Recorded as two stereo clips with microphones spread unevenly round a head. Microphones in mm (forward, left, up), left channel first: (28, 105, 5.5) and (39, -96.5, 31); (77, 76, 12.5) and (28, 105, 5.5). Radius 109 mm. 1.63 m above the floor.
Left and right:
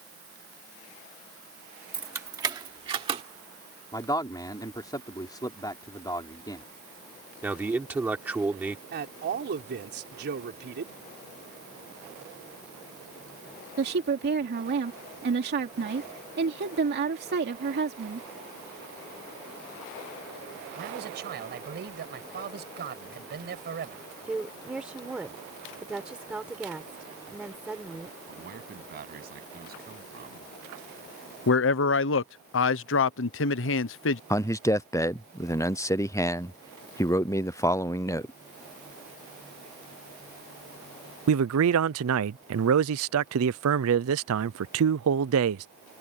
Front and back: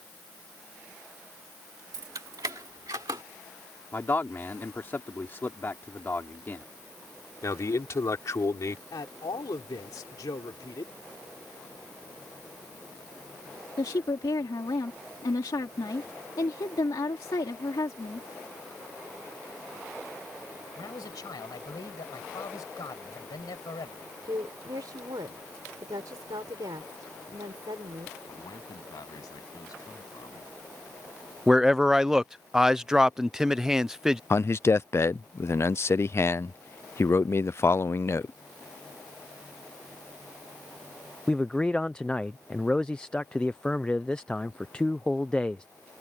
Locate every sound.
1.9 s keys jangling: 170° right; by 3.2 s 150° right
3.9 s a man speaking: 20° left
7.4 s a man speaking: 5° right
8.9 s a man speaking: 50° right
13.8 s a woman speaking: 50° right
20.8 s a man speaking: 50° right
24.2 s a woman speaking: 170° right
28.3 s a man speaking: 45° right
31.5 s a man speaking: 65° left
34.3 s a man speaking: 20° left
41.3 s a man speaking: 115° right